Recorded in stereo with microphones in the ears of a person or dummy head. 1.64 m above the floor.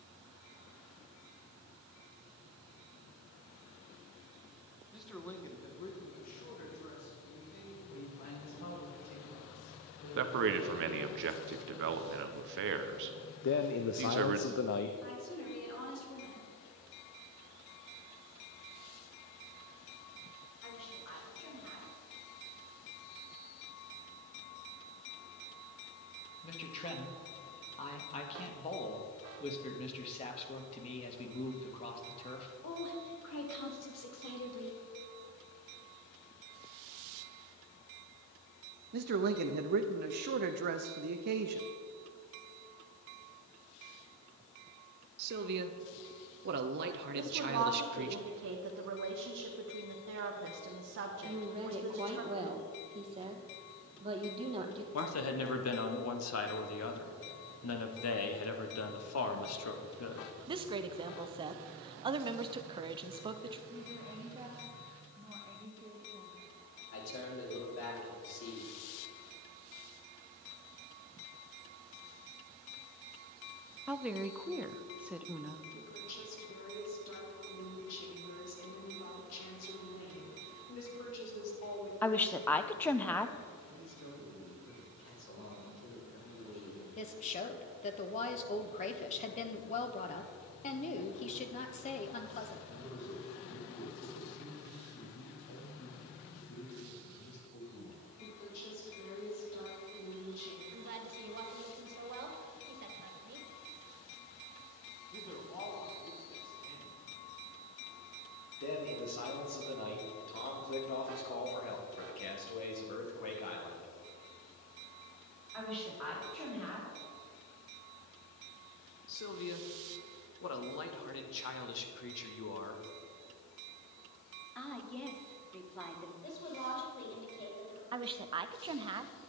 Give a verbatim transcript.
Mister Lincoln had written a short address beginning the Antonic Kingdoms. Separated from any objective development of affairs. Then, in the These are silence of the night, I'd sooner be an honest woman. I wish I could turn hat. Mister Trenholm, I, I can't bowl, whispered Mister Sapsworth to me as we moved across the turf. Oh, cried Constance excitedly. Mister Lincoln had written a short address for the occasion. Sylvia, what a light-hearted, Mister childish Ross creature. Indicate that the relationship between the therapist and the subject. You read it quite well, he said, but you do not do. Martha had never been on one side or the other. None of they had ever done the farthest stroke of good. This great example set. Other members took courage and spoke the truth. Neither Anita nor any good thing. I turned and looked back at the sea. How very queer, said Una. They purchased various dark-blue chambers in and about Chancery Lane. This purchase was always... I wish that I could trim hair. Please don't leave. The cat's alarm told everybody. This showed that the wise old crayfish had been well brought up and knew he should not say unpleasant. He purchased various dark-blue chambers. I'm glad to see you're walking Milton so well, he said pleasantly. These are all our footsteps again. Then, in the silence of the night, Tom clicked off his call for help for the castaways of Earthquake Island. I wish that I could trim hair. Sylvia, what a light-hearted, childish creature you are. Ah, yes, replied the... This would logically indicate that the... I wish that I could trim hair.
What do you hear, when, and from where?
4.9 s a man speaking: 5° right (ahead or behind), 1.2 m; by 7.8 s 65° left (ahead or behind), 3.5 m
7.9 s a woman speaking: 50° left (ahead or behind), 3 m
10.2 s a man speaking: 55° right (ahead or behind), 0.6 m
13.4 s a man speaking: 65° left (ahead or behind), 0.6 m
15.0 s a woman speaking: 80° left, 4 m
20.6 s a woman speaking: 75° left (ahead or behind), 4.5 m
26.4 s a man speaking: 30° left (ahead or behind), 1.7 m
32.6 s a woman speaking: 80° left, 2.5 m
38.9 s a man speaking: 55° right (ahead or behind), 0.5 m
45.2 s a man speaking: 55° right (ahead or behind), 0.6 m
47.1 s a woman speaking: 60° right (ahead or behind), 1.1 m
51.2 s a woman speaking: 30° right (ahead or behind), 1.1 m
54.9 s a man speaking: 90° left, 1.0 m
60.5 s a woman speaking: 25° right (ahead or behind), 0.6 m
63.7 s a woman speaking: 20° right (ahead or behind), 1.0 m
66.9 s a man speaking: 75° left (ahead or behind), 4 m
73.9 s a woman speaking: 5° right (ahead or behind), 0.5 m
75.7 s a woman speaking: 75° left (ahead or behind), 3.5 m
82.0 s a woman speaking: 10° left (ahead or behind), 0.7 m
83.7 s a man speaking: 75° left (ahead or behind), 4 m
87.0 s a woman speaking: 40° left (ahead or behind), 1.1 m
92.7 s a man speaking: 65° left (ahead or behind), 3 m
98.2 s a woman speaking: 85° left, 4.5 m
100.7 s a woman speaking: 55° right (ahead or behind), 1.8 m
105.1 s a man speaking: 25° left (ahead or behind), 2.5 m
108.6 s a man speaking: 50° left (ahead or behind), 2 m
115.5 s a woman speaking: 5° left (ahead or behind), 4 m
119.1 s a man speaking: 70° left (ahead or behind), 1.4 m
124.5 s a woman speaking: 5° left (ahead or behind), 1.5 m
126.2 s a woman speaking: 45° left (ahead or behind), 3.5 m
127.9 s a woman speaking: 25° right (ahead or behind), 0.6 m